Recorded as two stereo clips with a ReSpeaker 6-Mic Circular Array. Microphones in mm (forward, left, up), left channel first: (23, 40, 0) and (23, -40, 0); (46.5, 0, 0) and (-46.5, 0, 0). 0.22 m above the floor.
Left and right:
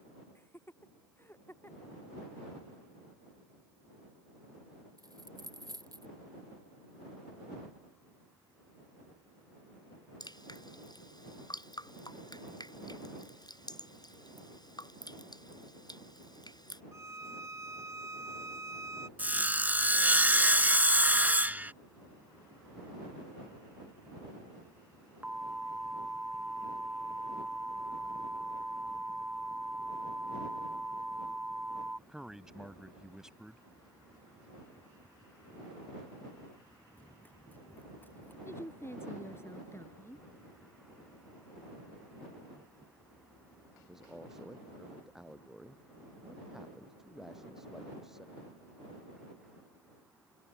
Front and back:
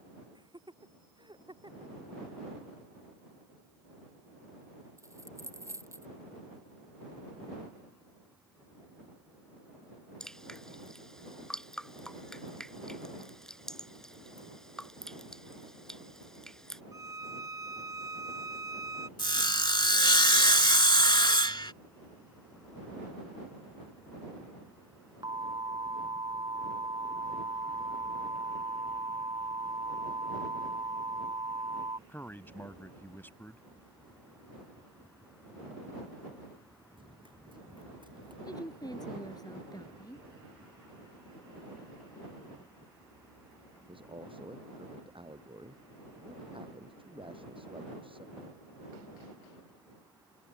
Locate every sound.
0.3 s laughter: 150° left
5.0 s a dropped coin: 125° right
10.2 s dripping: 85° left
16.9 s a violin: 135° right
19.2 s sawing: 25° right
25.2 s an alarm: 165° right
32.1 s a man speaking: 15° right
36.9 s running footsteps: 160° left; by 38.4 s 155° left
38.5 s a woman speaking: 35° left
43.9 s a man speaking: 175° right